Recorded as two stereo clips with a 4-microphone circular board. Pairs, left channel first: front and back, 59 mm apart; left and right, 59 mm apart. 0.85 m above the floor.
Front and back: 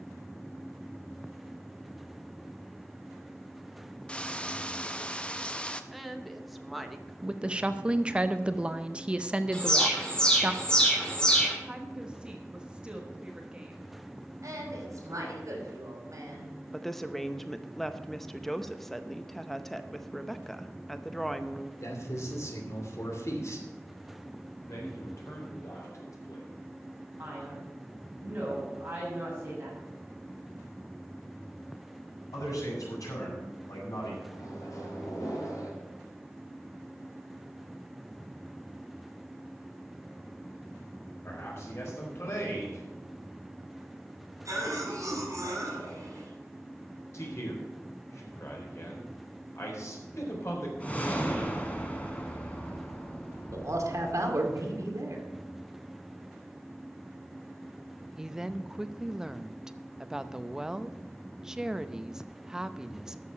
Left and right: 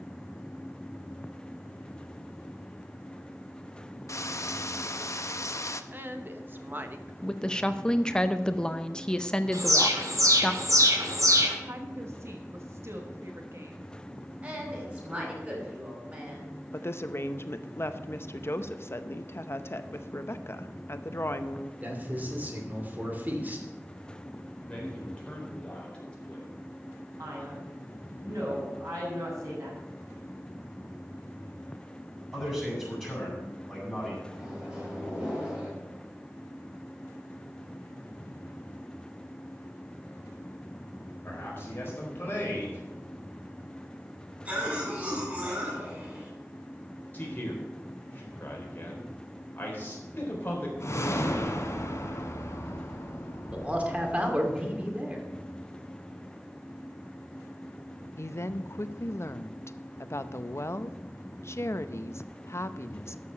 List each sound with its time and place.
4.1 s frying: 70° left, 0.6 m
5.9 s a woman speaking: 95° right, 1.0 m
7.2 s a woman speaking: 145° left, 0.6 m
9.5 s an alarm: 75° right, 2.5 m
11.7 s a woman speaking: 110° right, 1.3 m
14.4 s a woman speaking: 150° right, 5 m
16.7 s a woman speaking: 85° left, 0.7 m
21.8 s a man speaking: 30° right, 2.5 m
24.7 s a man speaking: 20° left, 4 m
27.2 s a man speaking: 120° right, 6.5 m
32.3 s a man speaking: 10° left, 6 m
34.3 s a microwave: 15° right, 5 m
41.2 s a man speaking: 40° left, 4.5 m
44.5 s a cough: 150° right, 7 m
47.1 s a man speaking: 35° left, 3.5 m
50.8 s a whoosh: 65° left, 1.4 m
53.5 s a man speaking: 155° right, 2 m
58.2 s a woman speaking: 105° left, 0.6 m